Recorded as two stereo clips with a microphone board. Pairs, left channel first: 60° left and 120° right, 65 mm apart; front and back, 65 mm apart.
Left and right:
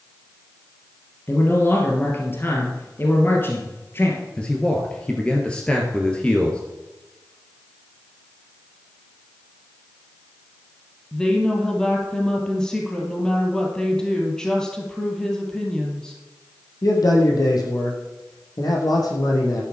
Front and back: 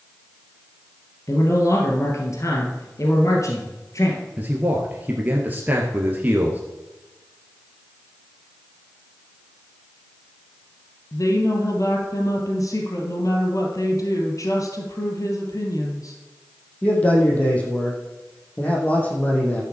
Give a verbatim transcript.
They were no longer marking time, they were marching. Tramp. As he walked, he began to stamp with his heels. They know he'll back them up in secret no matter what they do, just to prove his opinions. You have done your day's work and have lots of money now.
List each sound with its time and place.
1.3 s a man speaking: 15° left, 2.5 m
4.4 s a man speaking: 125° left, 1.7 m
11.1 s a woman speaking: 20° right, 2.5 m
16.8 s a man speaking: 65° left, 3.5 m